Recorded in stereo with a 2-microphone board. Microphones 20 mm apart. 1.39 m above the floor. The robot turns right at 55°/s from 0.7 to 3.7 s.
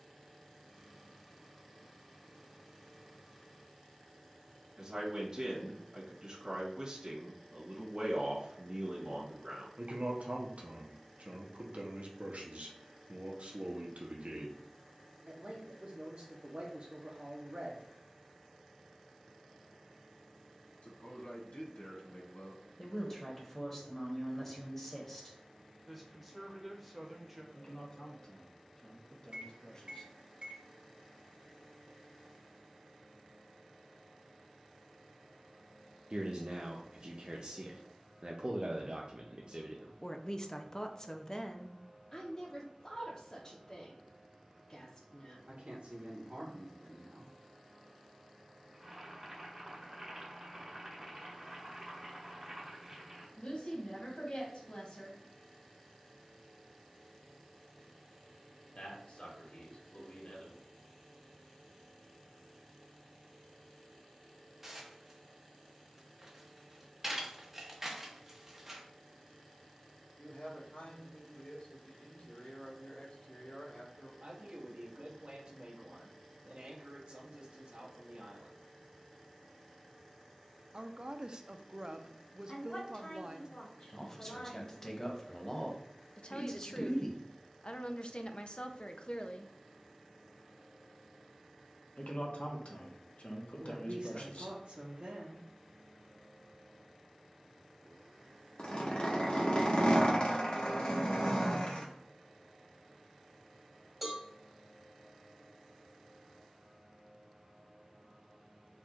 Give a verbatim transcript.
As I went in, I could descry Wisting a little way off, kneeling on the ground. We cannot talk, Tom. John put down his brushes and walked slowly to the gate. At length it was noticed that the wife was overhauling Red. Suppose I did dare to make love? They will try to force them on you unless you insist. This conservative southern John... We cannot talk, Tom. John put down his brushes. Here it is now, if you care to see it. And I pulled it out of the document and exhibited them. Or at least I thought so then. I never thought of such a thing, gasped Nat. I can't see any harm in the thing now. Lucy never forgets, bless her. That, Socrates, will be inevitable. You have a kind nucleus at the interior of your exterior after... I think it would be a good plan to make one, then anchor it some distance out from the island. Our goddess of grub was and built on wine. Officers have to take up for the law. To tell you the truth, duty. I don't understand it myself very clearly. I cannot talk, Tom. John put or down his brushes. At least I thought so then.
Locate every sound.
4.8 s a man speaking: 35° right (ahead or behind), 1.7 m
9.8 s a man speaking: 85° right, 0.8 m
15.3 s a man speaking: 65° right (ahead or behind), 0.8 m
20.8 s a man speaking: 70° left (ahead or behind), 1.6 m
22.8 s a woman speaking: 15° left (ahead or behind), 1.0 m
25.9 s a woman speaking: centre (ahead or behind), 1.0 m
27.5 s a man speaking: 35° left (ahead or behind), 1.8 m
29.3 s a microwave: 50° right (ahead or behind), 0.7 m
36.1 s a man speaking: 45° right (ahead or behind), 0.5 m
40.0 s a woman speaking: 30° left (ahead or behind), 0.5 m
42.1 s a woman speaking: 30° left (ahead or behind), 0.8 m
45.5 s a man speaking: 85° right, 1.5 m
48.7 s boiling: 10° right (ahead or behind), 1.6 m
53.4 s a woman speaking: 60° left (ahead or behind), 1.2 m
58.8 s a man speaking: 80° left, 1.9 m
64.6 s dishes clattering: 15° right (ahead or behind), 0.9 m
70.2 s a man speaking: 80° left, 1.6 m
74.2 s a man speaking: 60° right (ahead or behind), 1.7 m
80.7 s a woman speaking: 40° right (ahead or behind), 0.5 m
82.5 s a woman speaking: 55° left (ahead or behind), 1.8 m
83.9 s a man speaking: 25° left (ahead or behind), 1.0 m
86.2 s a woman speaking: 50° left (ahead or behind), 0.5 m
92.0 s a man speaking: 80° left, 1.1 m
93.6 s a woman speaking: 75° right (ahead or behind), 0.9 m
98.6 s a zipper: 55° left (ahead or behind), 1.3 m
104.0 s a cowbell: 5° right (ahead or behind), 1.3 m